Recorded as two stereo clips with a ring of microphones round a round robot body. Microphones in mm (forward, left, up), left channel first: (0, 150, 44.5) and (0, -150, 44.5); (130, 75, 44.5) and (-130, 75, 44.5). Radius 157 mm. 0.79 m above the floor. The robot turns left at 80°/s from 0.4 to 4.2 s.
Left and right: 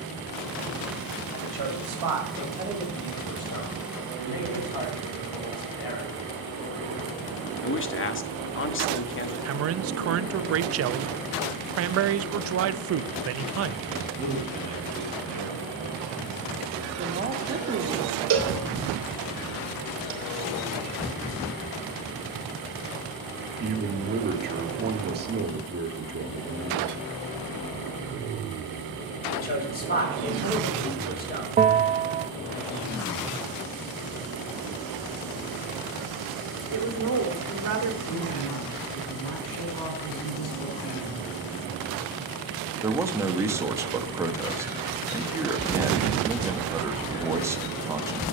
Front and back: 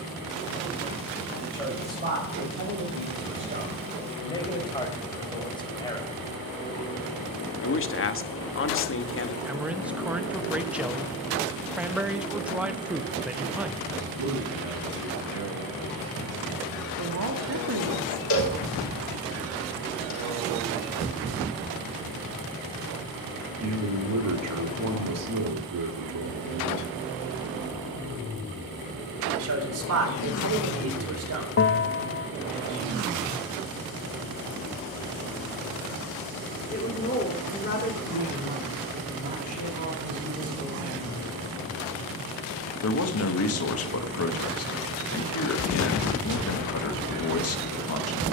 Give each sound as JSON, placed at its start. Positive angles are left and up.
{"t": 1.3, "sound": "a man speaking", "azimuth_deg": -55, "distance_m": 4.5}
{"t": 7.6, "sound": "a man speaking", "azimuth_deg": 40, "distance_m": 1.2}
{"t": 9.4, "sound": "a man speaking", "azimuth_deg": -95, "distance_m": 0.6}
{"t": 13.9, "sound": "a man speaking", "azimuth_deg": 155, "distance_m": 5.0}
{"t": 17.0, "sound": "a woman speaking", "azimuth_deg": -160, "distance_m": 1.6}
{"t": 18.3, "sound": "a cowbell", "azimuth_deg": -40, "distance_m": 2.0}
{"t": 23.6, "sound": "a man speaking", "azimuth_deg": -150, "distance_m": 1.7}
{"t": 29.2, "sound": "a man speaking", "azimuth_deg": 150, "distance_m": 4.0}
{"t": 31.6, "sound": "a bell", "azimuth_deg": -25, "distance_m": 0.6}
{"t": 36.7, "sound": "a woman speaking", "azimuth_deg": -60, "distance_m": 1.7}
{"t": 38.1, "sound": "a man speaking", "azimuth_deg": 120, "distance_m": 8.0}
{"t": 42.8, "sound": "a man speaking", "azimuth_deg": -10, "distance_m": 1.3}